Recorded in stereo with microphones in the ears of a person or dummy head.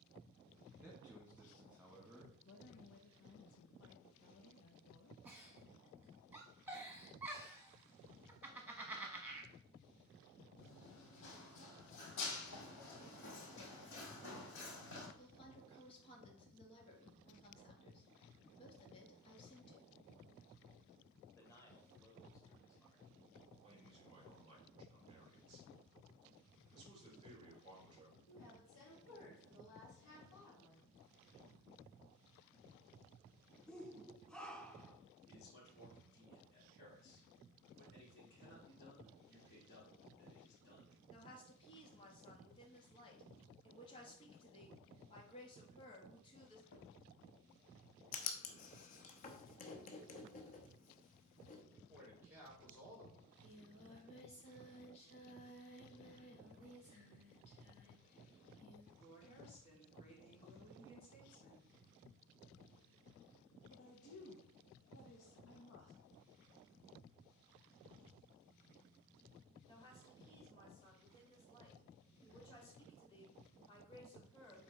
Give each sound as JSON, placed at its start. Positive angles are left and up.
{"t": 0.8, "sound": "a man speaking", "side_deg": -5, "distance_m": 1.3}
{"t": 2.5, "sound": "a woman speaking", "side_deg": 80, "distance_m": 0.8}
{"t": 5.2, "sound": "a giggle", "side_deg": -15, "distance_m": 1.1}
{"t": 10.6, "sound": "running footsteps", "side_deg": 55, "distance_m": 2.0}
{"t": 15.2, "sound": "a woman speaking", "side_deg": 35, "distance_m": 1.8}
{"t": 21.3, "sound": "a man speaking", "side_deg": 10, "distance_m": 1.5}
{"t": 23.6, "sound": "a man speaking", "side_deg": -25, "distance_m": 4.0}
{"t": 28.3, "sound": "a woman speaking", "side_deg": 80, "distance_m": 3.0}
{"t": 33.7, "sound": "a shout", "side_deg": 5, "distance_m": 0.7}
{"t": 35.3, "sound": "a man speaking", "side_deg": 50, "distance_m": 2.5}
{"t": 41.1, "sound": "a woman speaking", "side_deg": 35, "distance_m": 1.5}
{"t": 46.7, "sound": "a thud", "side_deg": 55, "distance_m": 1.1}
{"t": 48.1, "sound": "writing", "side_deg": 40, "distance_m": 0.9}
{"t": 51.7, "sound": "a man speaking", "side_deg": -10, "distance_m": 3.5}
{"t": 53.2, "sound": "singing", "side_deg": 40, "distance_m": 2.5}
{"t": 58.9, "sound": "a woman speaking", "side_deg": 40, "distance_m": 3.0}
{"t": 63.7, "sound": "a woman speaking", "side_deg": 65, "distance_m": 1.2}
{"t": 69.7, "sound": "a woman speaking", "side_deg": 20, "distance_m": 2.0}